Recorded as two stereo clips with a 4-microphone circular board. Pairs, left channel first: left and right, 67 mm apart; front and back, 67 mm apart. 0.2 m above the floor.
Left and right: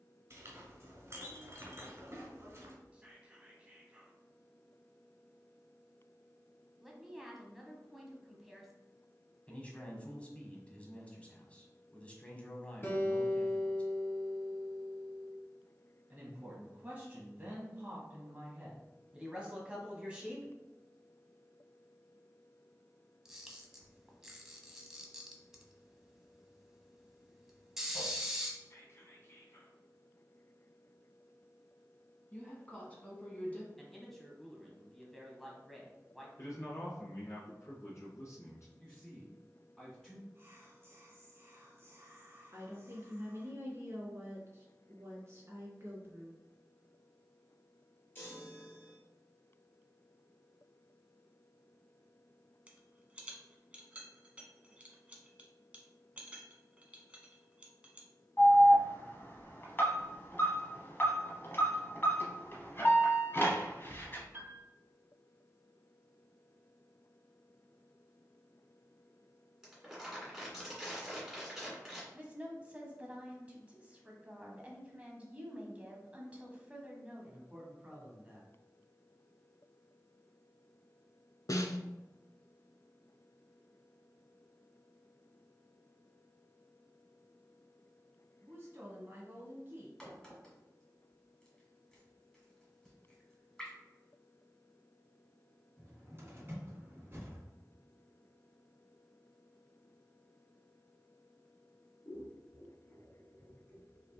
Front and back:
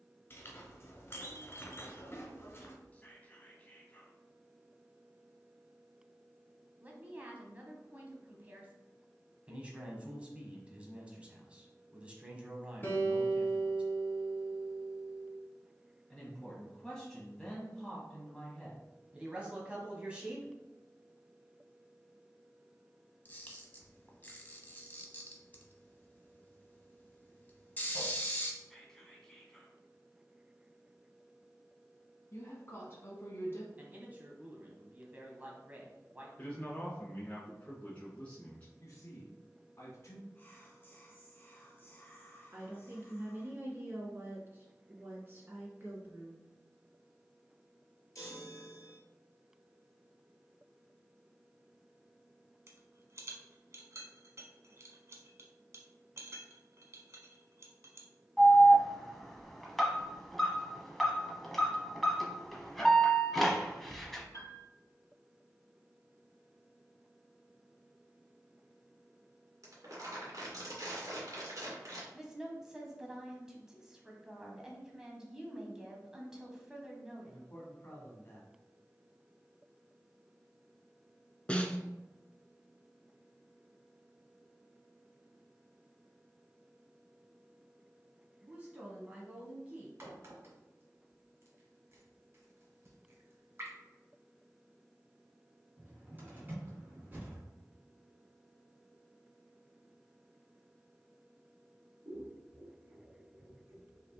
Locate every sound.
0.3 s a clink: 50° right, 1.4 m
2.9 s whispering: 40° right, 1.2 m
6.8 s a woman speaking: 175° right, 1.0 m
9.5 s a man speaking: 130° left, 1.1 m
12.8 s a guitar: 45° left, 1.8 m
16.1 s a man speaking: 70° right, 1.1 m
19.1 s a man speaking: 140° right, 1.4 m
23.2 s a camera shutter: 10° right, 0.9 m
28.6 s whispering: 80° left, 1.4 m
32.3 s a woman speaking: 35° left, 1.4 m
33.8 s a man speaking: 170° left, 1.0 m
36.4 s a man speaking: 65° left, 1.9 m
38.8 s a man speaking: 10° left, 1.3 m
40.4 s whispering: 55° right, 1.5 m
42.5 s a woman speaking: 130° right, 1.8 m
48.1 s a chime: 35° left, 2.5 m
52.7 s a rattle: 155° right, 0.8 m
58.4 s an alarm: 80° left, 0.9 m
64.3 s a piano: 35° right, 0.9 m
69.6 s crumpling: 170° right, 2.0 m
72.1 s a woman speaking: 115° right, 1.0 m
77.3 s a man speaking: 30° right, 1.6 m
81.5 s a snare drum: 70° left, 0.5 m
88.4 s a woman speaking: 125° right, 1.4 m
90.0 s a crack: 165° left, 2.0 m
95.8 s a cupboard door: 130° right, 2 m
102.0 s scissors: 135° left, 1.7 m